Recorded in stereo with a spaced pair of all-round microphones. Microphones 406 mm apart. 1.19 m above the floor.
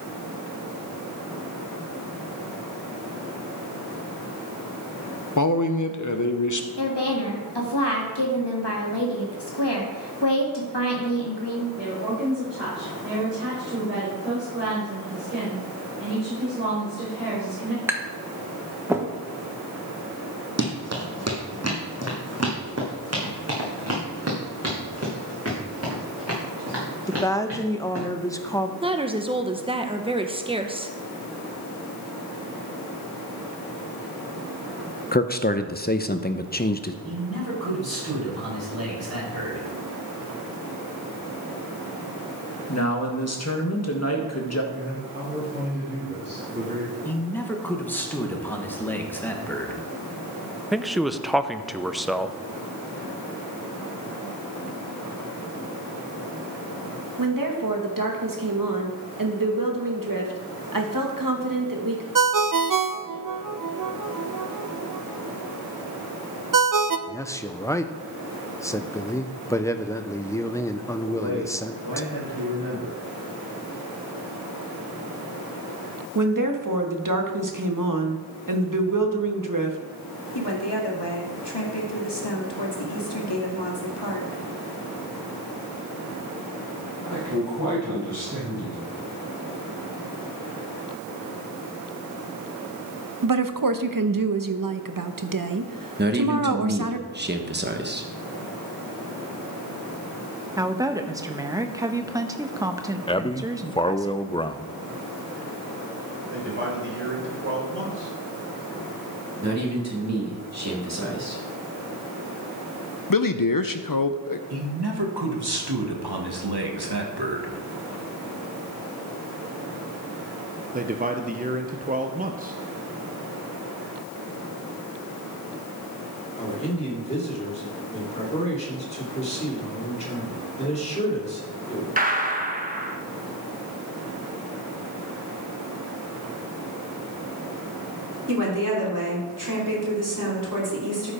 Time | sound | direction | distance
5.4 | a man speaking | 45° left (ahead or behind) | 0.9 m
6.8 | a woman speaking | 80° left | 1.7 m
11.8 | a woman speaking | 30° right (ahead or behind) | 5 m
17.9 | tapping | 5° right (ahead or behind) | 1.0 m
20.6 | running footsteps | 40° right (ahead or behind) | 2.5 m
27.1 | a woman speaking | 10° left (ahead or behind) | 0.7 m
28.8 | a woman speaking | 15° right (ahead or behind) | 0.9 m
35.1 | a man speaking | 25° left (ahead or behind) | 0.6 m
37.0 | a man speaking | 40° right (ahead or behind) | 5.5 m
42.7 | a man speaking | 40° left (ahead or behind) | 1.3 m
44.7 | a man speaking | 25° right (ahead or behind) | 2.5 m
47.0 | a man speaking | 5° left (ahead or behind) | 1.4 m
50.7 | a man speaking | centre (ahead or behind) | 0.5 m
57.2 | a woman speaking | 55° right (ahead or behind) | 1.9 m
62.1 | a ringtone | 50° right (ahead or behind) | 0.5 m
67.1 | a man speaking | 10° left (ahead or behind) | 0.5 m
71.0 | a man speaking | 70° right (ahead or behind) | 5 m
76.2 | a woman speaking | 50° right (ahead or behind) | 1.3 m
80.3 | a woman speaking | 75° left (ahead or behind) | 2 m
87.0 | a man speaking | 45° right (ahead or behind) | 5 m
93.2 | a woman speaking | 55° right (ahead or behind) | 0.8 m
96.0 | a man speaking | 25° right (ahead or behind) | 1.1 m
100.6 | a woman speaking | 10° right (ahead or behind) | 0.8 m
103.1 | a man speaking | 15° left (ahead or behind) | 0.5 m
106.3 | a man speaking | 30° right (ahead or behind) | 4 m
109.4 | a man speaking | 40° right (ahead or behind) | 2.5 m
113.1 | a man speaking | 55° left (ahead or behind) | 0.6 m
114.5 | a man speaking | 70° right (ahead or behind) | 1.7 m
120.7 | a man speaking | 20° right (ahead or behind) | 0.7 m
126.4 | a man speaking | 15° left (ahead or behind) | 2.5 m
132.0 | a gunshot | 20° right (ahead or behind) | 1.1 m
138.3 | a woman speaking | 50° right (ahead or behind) | 4 m